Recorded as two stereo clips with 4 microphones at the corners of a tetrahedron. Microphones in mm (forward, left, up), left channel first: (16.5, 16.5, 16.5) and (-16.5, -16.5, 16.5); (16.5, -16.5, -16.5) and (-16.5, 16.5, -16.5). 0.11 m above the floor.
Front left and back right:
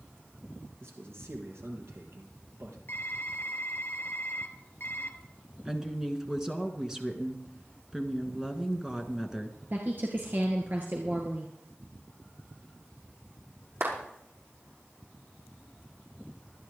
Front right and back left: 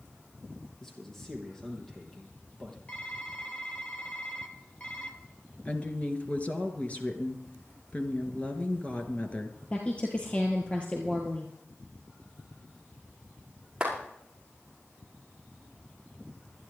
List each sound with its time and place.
0.8 s a man speaking: 125° right, 4 m
2.9 s typing on a keyboard: 15° left, 1.4 m
5.7 s a woman speaking: 70° right, 1.6 m
9.7 s a woman speaking: 105° right, 2.0 m
13.8 s a clap: 155° right, 5 m